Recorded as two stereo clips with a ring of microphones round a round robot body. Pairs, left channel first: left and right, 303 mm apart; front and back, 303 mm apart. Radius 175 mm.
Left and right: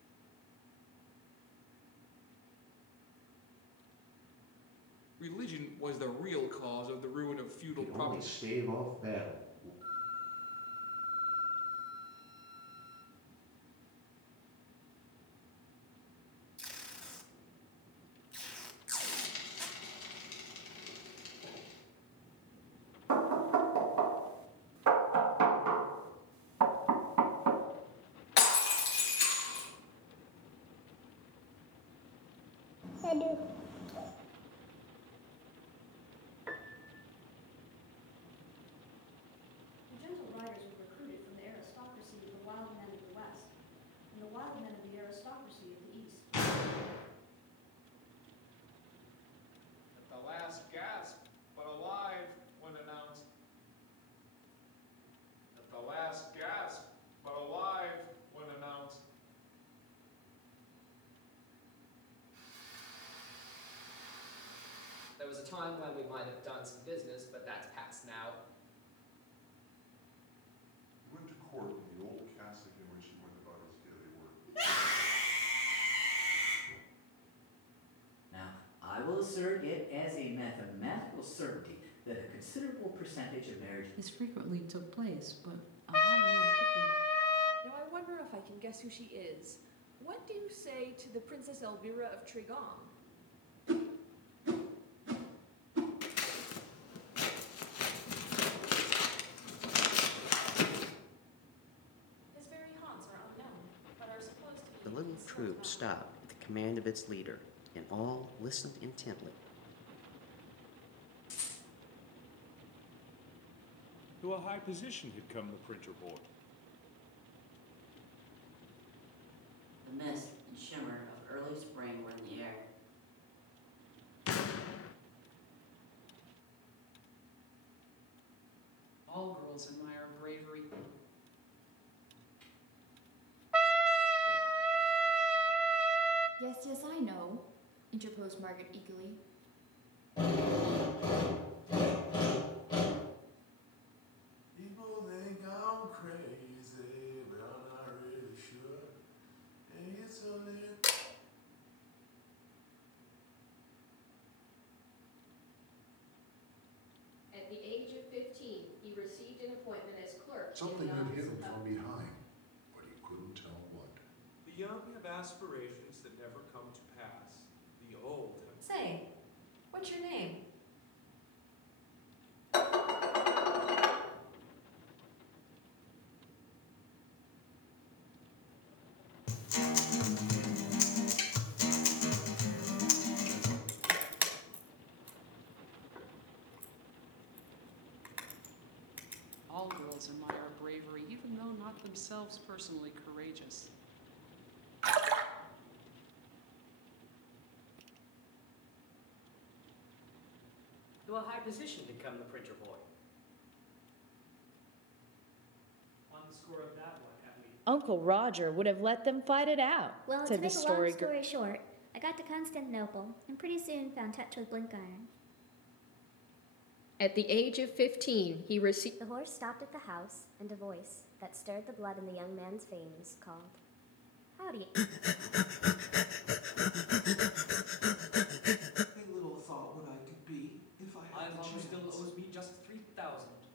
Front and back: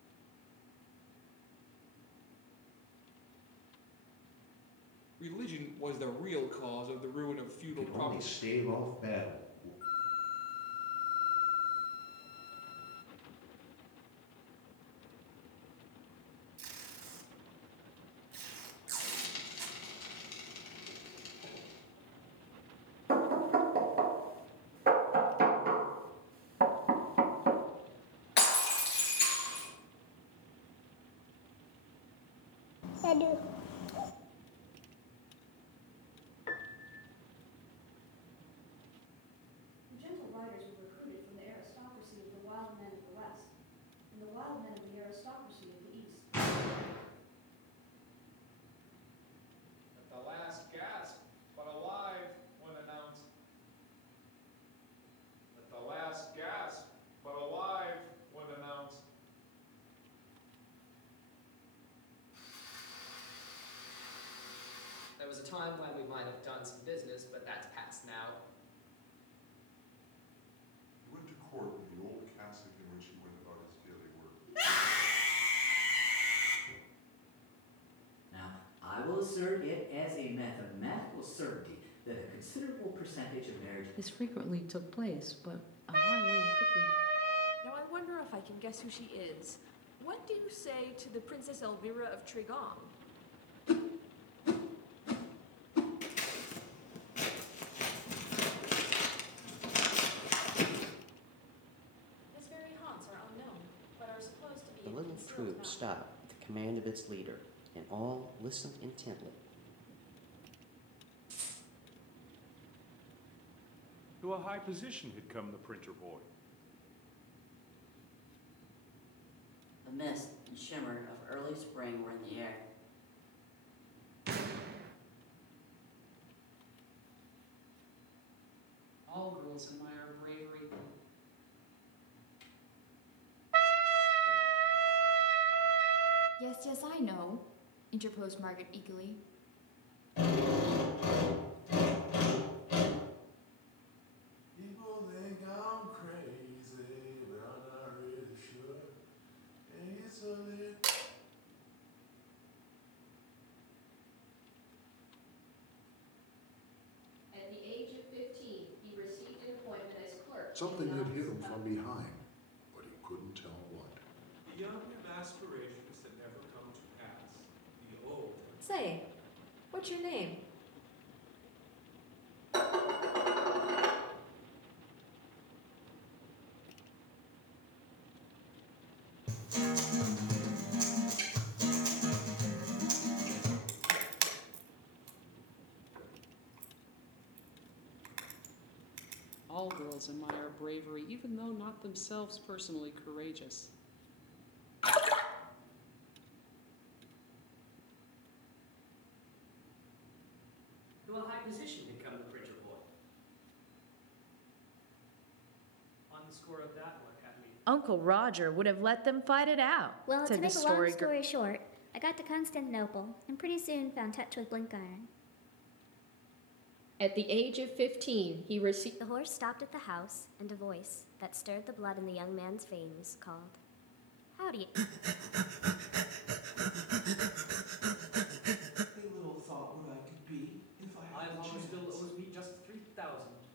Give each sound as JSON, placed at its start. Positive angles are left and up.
{"t": 5.2, "sound": "a man speaking", "azimuth_deg": 60, "distance_m": 1.4}
{"t": 7.7, "sound": "a man speaking", "azimuth_deg": -10, "distance_m": 1.9}
{"t": 9.8, "sound": "a flute", "azimuth_deg": -10, "distance_m": 0.7}
{"t": 16.6, "sound": "tape being pulled", "azimuth_deg": 180, "distance_m": 2.0}
{"t": 19.0, "sound": "frying", "azimuth_deg": 40, "distance_m": 3.0}
{"t": 23.1, "sound": "knocking", "azimuth_deg": -120, "distance_m": 1.2}
{"t": 28.4, "sound": "breaking glass", "azimuth_deg": 60, "distance_m": 5.0}
{"t": 32.8, "sound": "a child speaking", "azimuth_deg": 0, "distance_m": 0.6}
{"t": 36.5, "sound": "a piano", "azimuth_deg": -15, "distance_m": 0.6}
{"t": 39.9, "sound": "a woman speaking", "azimuth_deg": 110, "distance_m": 4.5}
{"t": 46.3, "sound": "an explosion", "azimuth_deg": 80, "distance_m": 4.5}
{"t": 50.0, "sound": "a woman speaking", "azimuth_deg": 110, "distance_m": 4.0}
{"t": 55.5, "sound": "a woman speaking", "azimuth_deg": 80, "distance_m": 7.0}
{"t": 62.3, "sound": "sawing", "azimuth_deg": -30, "distance_m": 7.5}
{"t": 65.2, "sound": "a man speaking", "azimuth_deg": 0, "distance_m": 3.5}
{"t": 71.0, "sound": "a man speaking", "azimuth_deg": 5, "distance_m": 6.0}
{"t": 74.5, "sound": "a scream", "azimuth_deg": 15, "distance_m": 4.5}
{"t": 76.7, "sound": "a gunshot", "azimuth_deg": -80, "distance_m": 3.5}
{"t": 78.3, "sound": "a man speaking", "azimuth_deg": 50, "distance_m": 2.5}
{"t": 84.0, "sound": "a woman speaking", "azimuth_deg": -85, "distance_m": 1.4}
{"t": 85.9, "sound": "a trumpet", "azimuth_deg": 115, "distance_m": 1.3}
{"t": 87.6, "sound": "a woman speaking", "azimuth_deg": -35, "distance_m": 1.1}
{"t": 93.7, "sound": "a whoosh", "azimuth_deg": -35, "distance_m": 1.6}
{"t": 96.0, "sound": "scissors", "azimuth_deg": 60, "distance_m": 1.4}
{"t": 102.3, "sound": "a woman speaking", "azimuth_deg": -65, "distance_m": 3.5}
{"t": 104.8, "sound": "a man speaking", "azimuth_deg": 115, "distance_m": 0.9}
{"t": 111.3, "sound": "a rattle", "azimuth_deg": 110, "distance_m": 5.5}
{"t": 114.2, "sound": "a man speaking", "azimuth_deg": 100, "distance_m": 0.8}
{"t": 119.8, "sound": "a man speaking", "azimuth_deg": -45, "distance_m": 4.5}
{"t": 124.3, "sound": "an explosion", "azimuth_deg": 125, "distance_m": 0.7}
{"t": 129.1, "sound": "a woman speaking", "azimuth_deg": 140, "distance_m": 4.5}
{"t": 130.7, "sound": "a cupboard door", "azimuth_deg": 5, "distance_m": 3.0}
{"t": 133.5, "sound": "a trumpet", "azimuth_deg": -175, "distance_m": 1.4}
{"t": 136.4, "sound": "a woman speaking", "azimuth_deg": -35, "distance_m": 1.4}
{"t": 140.2, "sound": "a drill", "azimuth_deg": 15, "distance_m": 3.0}
{"t": 144.6, "sound": "singing", "azimuth_deg": 70, "distance_m": 3.5}
{"t": 150.8, "sound": "a camera shutter", "azimuth_deg": 145, "distance_m": 1.4}
{"t": 157.3, "sound": "a woman speaking", "azimuth_deg": 80, "distance_m": 6.5}
{"t": 160.6, "sound": "a man speaking", "azimuth_deg": -70, "distance_m": 3.0}
{"t": 164.4, "sound": "a man speaking", "azimuth_deg": 120, "distance_m": 3.5}
{"t": 168.6, "sound": "a woman speaking", "azimuth_deg": -75, "distance_m": 3.0}
{"t": 172.5, "sound": "dishes clattering", "azimuth_deg": 100, "distance_m": 2.0}
{"t": 179.3, "sound": "a guitar", "azimuth_deg": 100, "distance_m": 1.7}
{"t": 183.7, "sound": "crushing", "azimuth_deg": -175, "distance_m": 1.6}
{"t": 189.5, "sound": "a woman speaking", "azimuth_deg": -75, "distance_m": 1.0}
{"t": 194.8, "sound": "a splash", "azimuth_deg": -75, "distance_m": 1.0}
{"t": 201.1, "sound": "a man speaking", "azimuth_deg": 125, "distance_m": 3.0}
{"t": 206.1, "sound": "a man speaking", "azimuth_deg": -25, "distance_m": 6.5}
{"t": 207.7, "sound": "a woman speaking", "azimuth_deg": -155, "distance_m": 0.5}
{"t": 210.1, "sound": "a woman speaking", "azimuth_deg": -45, "distance_m": 0.7}
{"t": 217.0, "sound": "a woman speaking", "azimuth_deg": 125, "distance_m": 0.6}
{"t": 219.0, "sound": "a woman speaking", "azimuth_deg": -10, "distance_m": 0.7}
{"t": 224.8, "sound": "breathing", "azimuth_deg": 140, "distance_m": 0.6}
{"t": 228.9, "sound": "a woman speaking", "azimuth_deg": 115, "distance_m": 5.5}
{"t": 231.1, "sound": "a man speaking", "azimuth_deg": 80, "distance_m": 3.5}